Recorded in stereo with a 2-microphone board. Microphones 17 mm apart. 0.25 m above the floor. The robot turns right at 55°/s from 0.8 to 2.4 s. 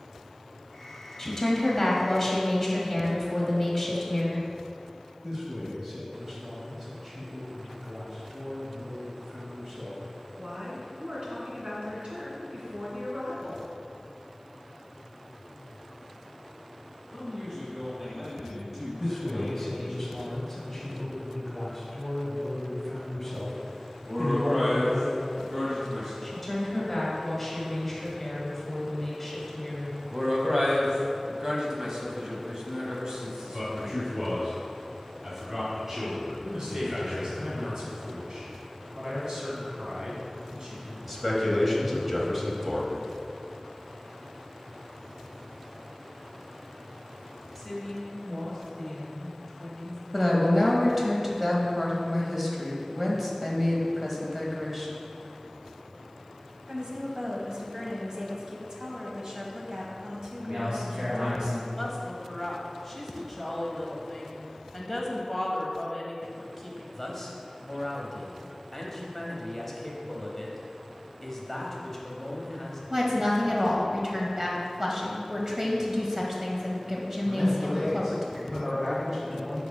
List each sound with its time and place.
1.2 s a woman speaking: 105° left, 1.3 m; by 4.5 s 175° left, 1.3 m
5.2 s a man speaking: 20° right (ahead or behind), 1.1 m
10.4 s a woman speaking: 65° right (ahead or behind), 2 m
17.1 s a man speaking: 25° right (ahead or behind), 1.7 m
19.0 s a man speaking: 10° left (ahead or behind), 1.8 m
24.1 s a man speaking: 30° right (ahead or behind), 1.6 m
26.2 s a woman speaking: 10° left (ahead or behind), 1.5 m
30.1 s a man speaking: 40° right (ahead or behind), 1.1 m
33.5 s a man speaking: 20° right (ahead or behind), 2 m
36.4 s a man speaking: 45° right (ahead or behind), 1.7 m
41.0 s a man speaking: 5° right (ahead or behind), 1.0 m
47.5 s a woman speaking: centre (ahead or behind), 1.3 m
50.1 s a woman speaking: 15° right (ahead or behind), 1.0 m
56.7 s a woman speaking: 40° right (ahead or behind), 1.2 m
60.4 s a man speaking: 40° right (ahead or behind), 1.8 m
61.8 s a woman speaking: 5° right (ahead or behind), 1.0 m
66.9 s a man speaking: 15° left (ahead or behind), 1.0 m
72.9 s a woman speaking: 20° right (ahead or behind), 0.9 m
77.2 s a man speaking: 35° right (ahead or behind), 1.6 m